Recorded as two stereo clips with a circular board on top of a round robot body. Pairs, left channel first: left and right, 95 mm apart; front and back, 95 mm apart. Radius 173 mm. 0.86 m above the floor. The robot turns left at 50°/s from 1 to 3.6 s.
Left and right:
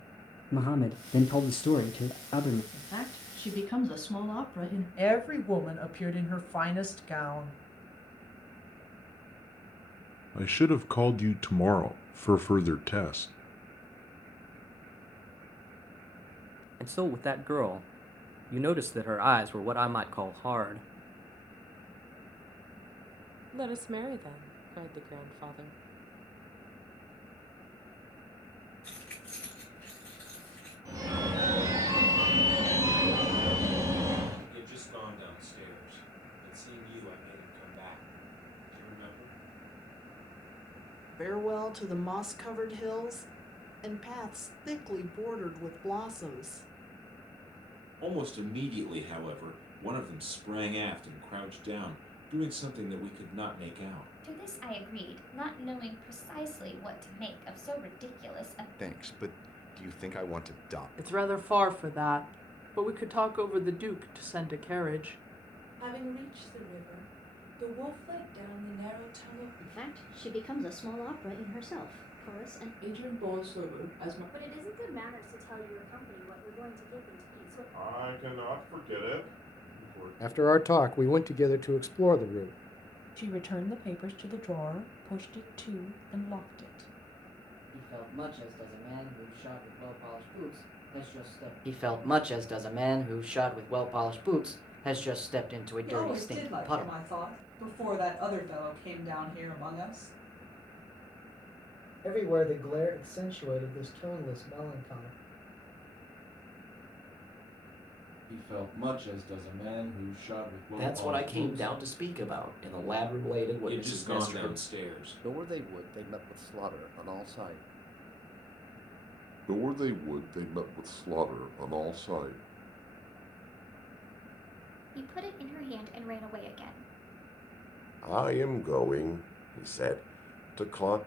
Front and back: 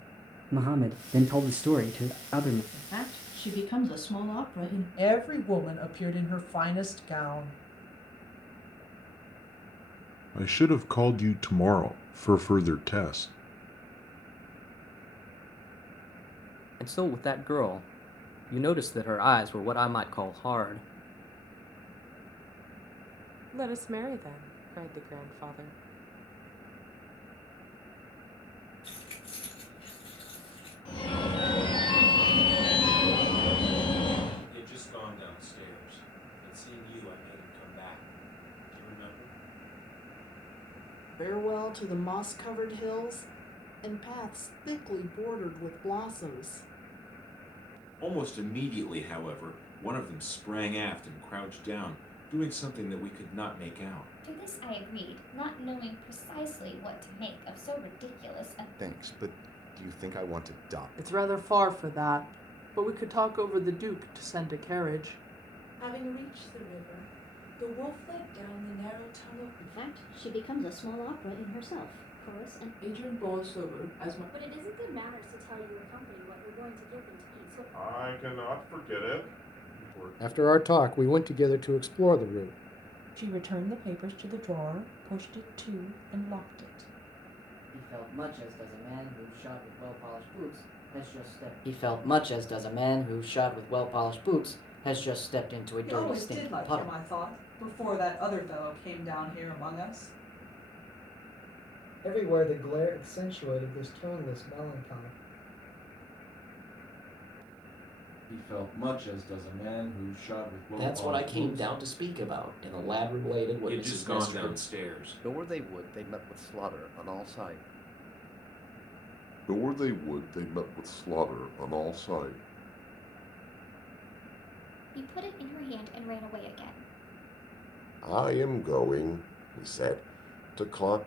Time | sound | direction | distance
0.5 | a man speaking | 135° left | 0.5 m
2.7 | a woman speaking | 60° left | 2 m
5.0 | a woman speaking | 15° left | 1.5 m
10.3 | a man speaking | 35° left | 0.5 m
16.8 | a man speaking | 35° right | 0.5 m
23.5 | a woman speaking | 125° right | 0.7 m
28.8 | keys jangling | 10° left | 3.5 m
30.9 | a phone ringing | 35° right | 0.9 m
34.5 | a man speaking | 40° right | 4 m
41.2 | a woman speaking | 5° right | 1.4 m
48.0 | a man speaking | 70° right | 1.8 m
54.2 | a woman speaking | 5° left | 2.5 m
58.8 | a man speaking | 170° left | 0.8 m
61.0 | a woman speaking | 155° right | 1.1 m
65.8 | a woman speaking | 50° right | 4.5 m
69.6 | a woman speaking | 10° left | 0.9 m
72.8 | a woman speaking | 65° right | 3 m
74.3 | a woman speaking | 150° right | 2.5 m
77.7 | a man speaking | 75° right | 3.5 m
80.2 | a man speaking | 40° left | 0.6 m
83.2 | a woman speaking | 160° left | 0.9 m
87.7 | a man speaking | 125° right | 2 m
91.7 | a man speaking | 10° right | 1.5 m
95.9 | a woman speaking | 50° right | 3 m
102.0 | a man speaking | 15° left | 4 m
108.3 | a man speaking | 50° right | 4 m
110.8 | a man speaking | 155° right | 1.7 m
113.7 | a man speaking | 110° right | 2.5 m
115.2 | a man speaking | 100° right | 0.9 m
119.5 | a man speaking | 50° right | 0.8 m
125.0 | a woman speaking | 15° right | 1.5 m
128.0 | a man speaking | 30° left | 0.8 m